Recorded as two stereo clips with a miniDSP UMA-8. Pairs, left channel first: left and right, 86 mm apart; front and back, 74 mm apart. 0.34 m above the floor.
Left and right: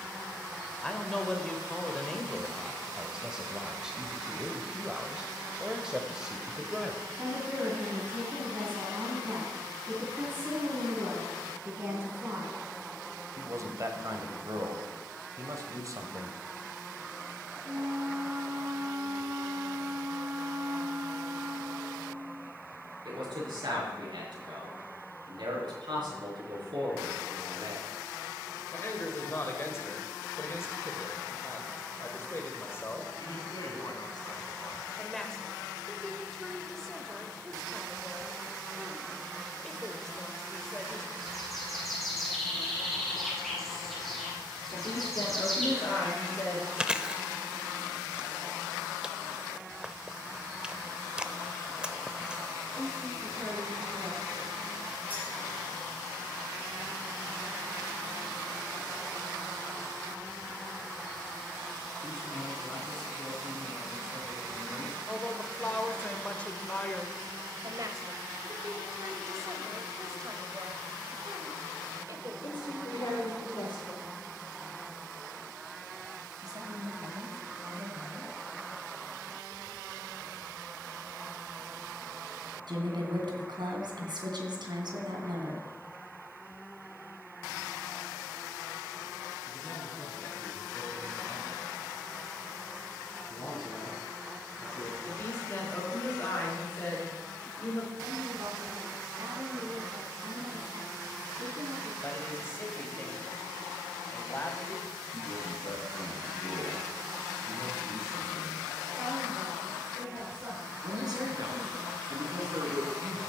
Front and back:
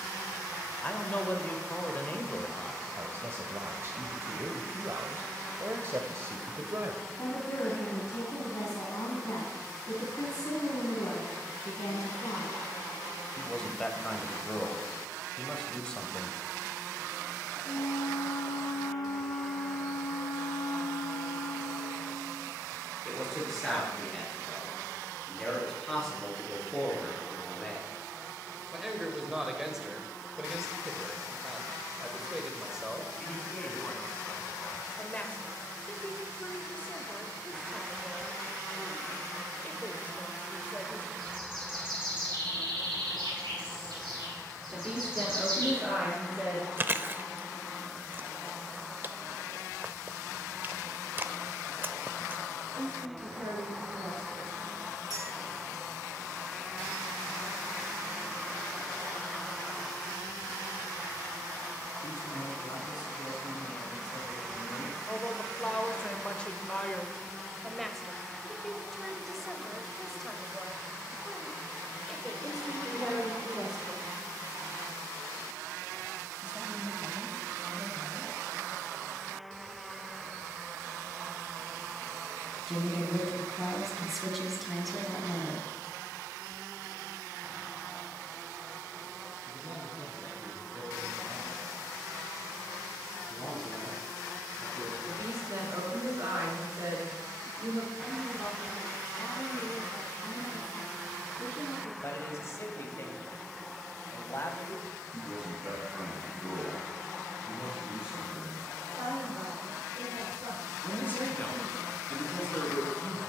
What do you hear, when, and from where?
0.8 s a man speaking: 25° left, 1.4 m
3.0 s a man speaking: 165° right, 1.0 m
7.2 s a woman speaking: 30° right, 3 m
13.4 s a man speaking: 75° right, 1.8 m
17.6 s a flute: 30° right, 0.6 m
23.1 s a man speaking: 85° right, 5.5 m
28.7 s a man speaking: 105° left, 1.6 m
33.2 s a man speaking: 70° left, 3.5 m
35.0 s a woman speaking: 15° left, 1.4 m
41.2 s a bird: straight behind, 4.5 m
44.7 s a woman speaking: 110° left, 6.5 m
46.8 s chewing: 155° right, 0.5 m
52.8 s a woman speaking: 175° left, 4 m
55.1 s a clink: 155° right, 6.5 m
62.0 s a man speaking: 10° left, 4 m
65.1 s a woman speaking: 50° left, 1.0 m
67.6 s a woman speaking: 90° right, 1.2 m
72.4 s a woman speaking: 95° left, 6.5 m
76.4 s a woman speaking: 110° right, 2.0 m
82.7 s a woman speaking: 90° right, 2.5 m
89.5 s a man speaking: 150° left, 4.5 m
93.3 s a man speaking: 85° left, 5 m
95.0 s a woman speaking: 145° left, 5 m
98.0 s a woman speaking: 60° right, 2.5 m
102.0 s a man speaking: 35° left, 2 m
105.1 s a man speaking: 105° left, 6 m
109.0 s a woman speaking: 155° right, 6 m
110.8 s a man speaking: 60° right, 3 m